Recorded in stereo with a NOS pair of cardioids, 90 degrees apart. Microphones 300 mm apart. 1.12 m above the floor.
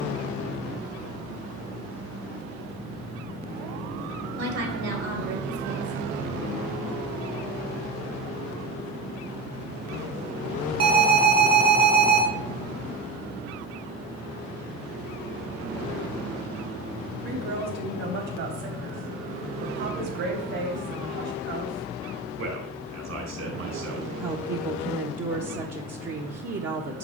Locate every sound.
4.4 s a woman speaking: 65° right, 3.5 m
10.8 s an alarm: 60° right, 4.5 m
17.2 s a woman speaking: 60° right, 3 m
22.4 s a man speaking: 60° right, 4 m
24.2 s a woman speaking: 55° right, 1.2 m